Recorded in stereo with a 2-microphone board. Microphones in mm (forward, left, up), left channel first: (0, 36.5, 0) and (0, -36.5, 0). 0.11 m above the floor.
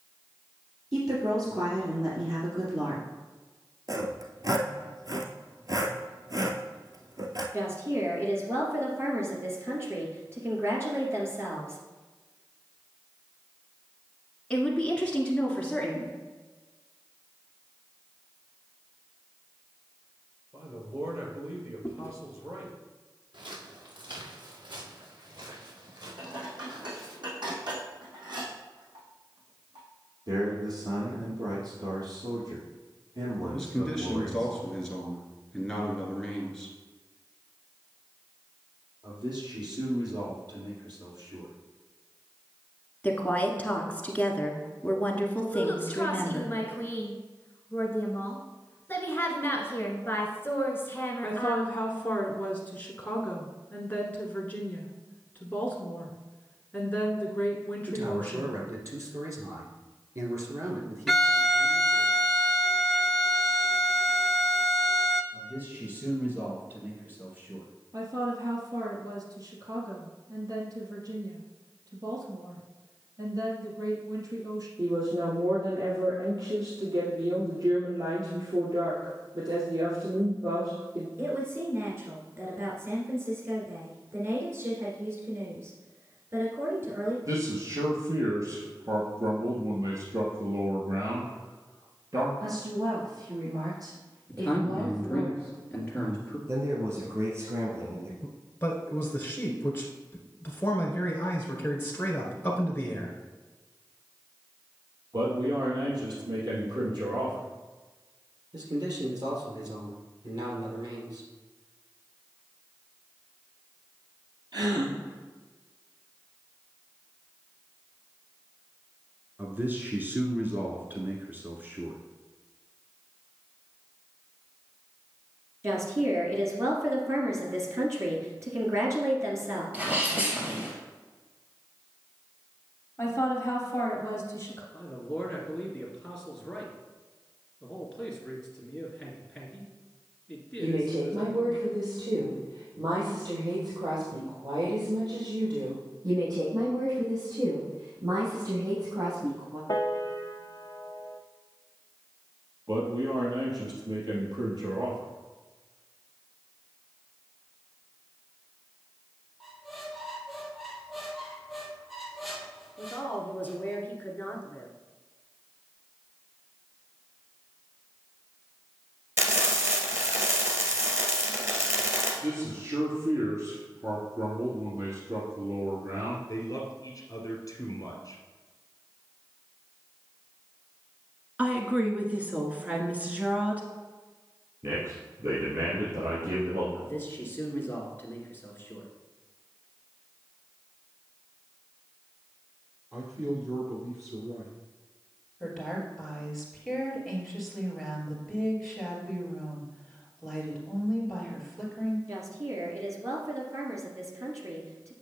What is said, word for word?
Keep the girls quiet and let me have a good lark. Just here, it is well for the farmers of this country to congratulate themselves. It would be interesting to know for certain. By the Lord, I believe the apostle's right. There the sun and bright stars sojourn inward. This condition is also his own, and not another man's. Of this she soon resolved to make herself sure. Their quiet talks together were wonderful things to remember. My queen, roared the Amal. Let me have him out here by Thor's hammer. I thought of how far it was to Chicago, and then to Virginia, to Baltimore, and then the great wintry ocean. The towers were erected two stories high, and were surrounded with heaps of this she soon resolved to make herself sure. I thought of how far it was to Chicago, and then to Virginia, to Baltimore, and then the great wintry ocean. He was now more than ever anxious to get beyond the German lines before dark, but as the afternoon passed, it... It would seem natural that about San Francisco Bay, the natives should have used canoes, but according to early... This is sure fierce, Harp grumbled when they struck the lower ground. Darkness to wealth, he remarked. The time drinks and turns purple. Then there was a great scrambling in there. But it was the sheep which, before my very eyes, were carried straight up, up into the air. But we aren't anxious to make any premature offer. This condition is also his own, and not another man's. Of this she soon resolved to make herself sure. Just here, it is well for the farmers of this country to congratulate themselves. I thought of how far it was to Chicago. By the Lord, I believe the apostle's right. The whole place reeks to me of hanky-panky. It is. You may take my word for this, too. My sister hates Crosby quite as much as you do. You may take my word for this, too. My sister hates Crosby quite... But we aren't anxious to make any premature offer. Withal, he was aware he could not live. This is sure fierce, Harp grumbled when they struck the lower ground. They loved each other too much. I agree with this old friend, Mister Gerard. Next, they demanded that I give them up. Of this she soon resolved to make herself sure. I feel your beliefs are right. Her dark eyes peered anxiously around the big, shadowy room, lighted only by her flickering... Just here, it is well for the farmers of this country to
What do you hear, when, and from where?
0.9 s a woman speaking: 50° right (ahead or behind), 2.5 m
3.9 s sawing: 50° right (ahead or behind), 1.1 m
7.5 s a woman speaking: 35° right (ahead or behind), 2.5 m
14.5 s a woman speaking: 15° left (ahead or behind), 1.5 m
20.5 s a man speaking: 45° right (ahead or behind), 2.5 m
21.8 s chewing: 35° left (ahead or behind), 1.5 m
23.3 s footsteps: 80° right, 2.5 m; by 27.2 s 65° right (ahead or behind), 4.5 m
26.2 s dishes clattering: 75° right (ahead or behind), 3.5 m
30.3 s a man speaking: 60° right (ahead or behind), 3 m
33.5 s a man speaking: 5° left (ahead or behind), 1.5 m
39.0 s a man speaking: 65° right (ahead or behind), 3.5 m
43.0 s a woman speaking: 20° left (ahead or behind), 1.1 m
45.5 s a woman speaking: 30° left (ahead or behind), 1.5 m
51.2 s a woman speaking: 20° left (ahead or behind), 1.1 m
57.9 s a man speaking: 40° right (ahead or behind), 2 m
61.1 s a violin: 5° left (ahead or behind), 0.6 m
65.3 s a man speaking: 20° right (ahead or behind), 2.5 m
67.9 s a woman speaking: 55° right (ahead or behind), 2.5 m
74.8 s a woman speaking: 50° right (ahead or behind), 1.8 m
81.2 s a woman speaking: 35° right (ahead or behind), 1.8 m
87.2 s a man speaking: 45° right (ahead or behind), 1.8 m
92.4 s a woman speaking: 65° right (ahead or behind), 2.5 m
94.3 s a man speaking: 15° left (ahead or behind), 2 m
96.5 s a man speaking: 40° right (ahead or behind), 3 m
98.2 s a man speaking: 25° left (ahead or behind), 1.2 m
105.1 s a man speaking: 65° right (ahead or behind), 3 m
108.5 s a man speaking: 60° right (ahead or behind), 2.5 m
114.5 s a gasp: 65° right (ahead or behind), 1.8 m
119.4 s a man speaking: 25° right (ahead or behind), 1.2 m
125.6 s a woman speaking: 40° right (ahead or behind), 1.8 m
129.7 s a sneeze: 20° right (ahead or behind), 2.5 m
133.0 s a woman speaking: 30° left (ahead or behind), 2.5 m
134.7 s a man speaking: 10° left (ahead or behind), 2.0 m
140.6 s a woman speaking: 65° right (ahead or behind), 3 m
146.0 s a woman speaking: 55° right (ahead or behind), 3.5 m
149.7 s a piano: 55° left (ahead or behind), 1.3 m
152.7 s a man speaking: 60° right (ahead or behind), 2.5 m
159.4 s a squeak: centre (ahead or behind), 1.0 m
162.8 s a woman speaking: 20° left (ahead or behind), 1.3 m
169.2 s frying: 35° right (ahead or behind), 1.7 m
172.2 s a man speaking: 40° right (ahead or behind), 2 m
176.3 s a man speaking: 50° left (ahead or behind), 1.9 m
181.4 s a woman speaking: 20° right (ahead or behind), 1.2 m
184.6 s a man speaking: 45° right (ahead or behind), 3.5 m
186.7 s a man speaking: 25° left (ahead or behind), 1.7 m
192.9 s a man speaking: 40° right (ahead or behind), 1.5 m
195.4 s a woman speaking: centre (ahead or behind), 2.5 m
202.1 s a woman speaking: 45° right (ahead or behind), 1.9 m